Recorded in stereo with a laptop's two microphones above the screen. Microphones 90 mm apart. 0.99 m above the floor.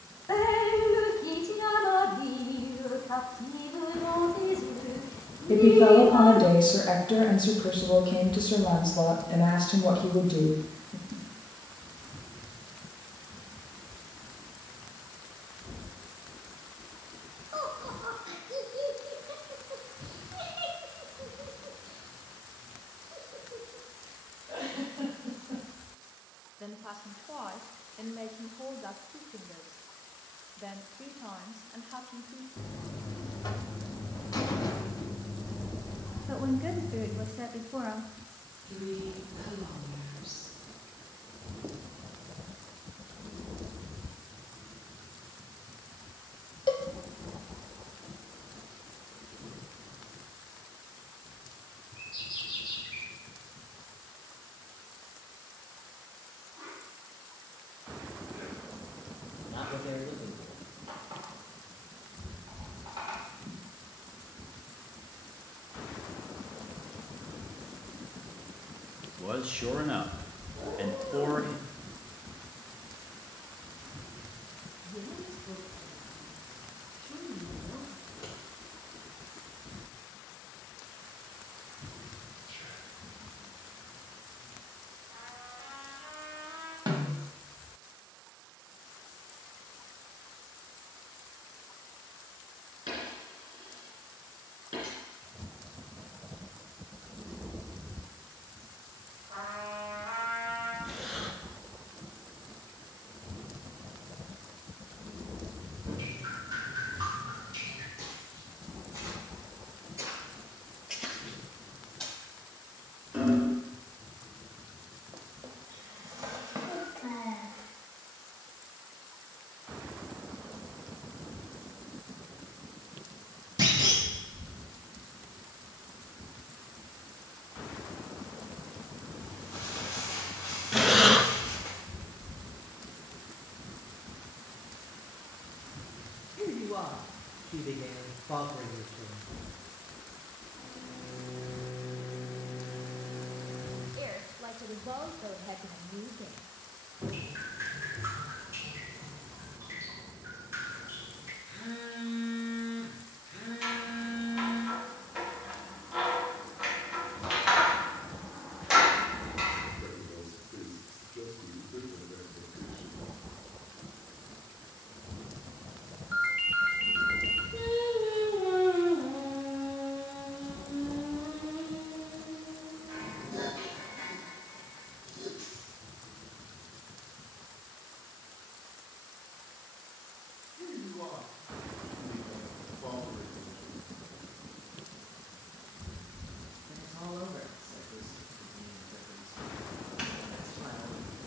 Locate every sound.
0.3 s dripping: 40° left (ahead or behind), 0.5 m
5.5 s a woman speaking: 60° left (ahead or behind), 1.3 m
11.1 s a thud: 30° right (ahead or behind), 1.7 m
17.5 s laughter: 60° right (ahead or behind), 1.2 m
24.5 s a giggle: 55° right (ahead or behind), 3 m
26.6 s a woman speaking: 5° right (ahead or behind), 0.8 m
32.6 s a buzzer: 45° left (ahead or behind), 0.7 m
36.3 s a woman speaking: 15° right (ahead or behind), 0.9 m
38.6 s a woman speaking: 80° right, 3.5 m
41.6 s writing: 25° right (ahead or behind), 0.9 m
46.7 s a cowbell: 65° left (ahead or behind), 0.5 m
52.0 s a bird: 75° left (ahead or behind), 1.8 m
56.6 s a whoosh: 30° right (ahead or behind), 2 m
59.5 s a man speaking: 80° left, 1.2 m
60.9 s a running tap: 85° right, 1.9 m
63.4 s a thud: 50° right (ahead or behind), 1.0 m
69.0 s a man speaking: 15° right (ahead or behind), 0.9 m
70.5 s a cat meowing: 55° right (ahead or behind), 2 m
74.8 s a woman speaking: 10° left (ahead or behind), 0.8 m
78.1 s scissors: 50° left (ahead or behind), 2.5 m
82.5 s whispering: 80° left, 3.5 m
85.1 s a trumpet: 70° right (ahead or behind), 3.5 m
86.9 s a snare drum: 60° right (ahead or behind), 0.8 m
92.9 s a dropped coin: 80° right, 3.5 m
99.3 s a trumpet: 70° right (ahead or behind), 3.5 m
100.8 s breathing: centre (ahead or behind), 0.8 m
105.8 s dripping: 55° right (ahead or behind), 1.1 m
108.0 s footsteps: 35° right (ahead or behind), 3 m; by 112.1 s 10° left (ahead or behind), 2.5 m
113.1 s hammering: 15° right (ahead or behind), 1.4 m
115.1 s a drawer: 45° right (ahead or behind), 1.1 m
116.6 s a child speaking: 50° left (ahead or behind), 3.5 m
123.6 s a clunk: 50° right (ahead or behind), 1.0 m
129.2 s crumpling: 40° left (ahead or behind), 3 m
130.7 s breathing: 5° right (ahead or behind), 0.5 m
136.4 s a man speaking: 15° left (ahead or behind), 0.7 m
140.6 s a microwave: 50° left (ahead or behind), 1.1 m
143.9 s a woman speaking: 55° right (ahead or behind), 0.6 m
147.0 s dripping: 30° right (ahead or behind), 0.7 m
151.4 s a phone buzzing: 80° left, 3 m
153.6 s scissors: 5° right (ahead or behind), 1.2 m
159.8 s a man speaking: 50° left (ahead or behind), 2.5 m
166.1 s a ringtone: 15° right (ahead or behind), 0.9 m
167.5 s singing: 25° right (ahead or behind), 2.5 m
172.9 s dishes clattering: 45° right (ahead or behind), 3.5 m
175.4 s a dropped coin: 65° right (ahead or behind), 3.5 m
180.6 s a man speaking: 45° left (ahead or behind), 3 m
186.7 s a man speaking: 40° right (ahead or behind), 1.0 m
190.0 s a doorbell: 10° right (ahead or behind), 0.9 m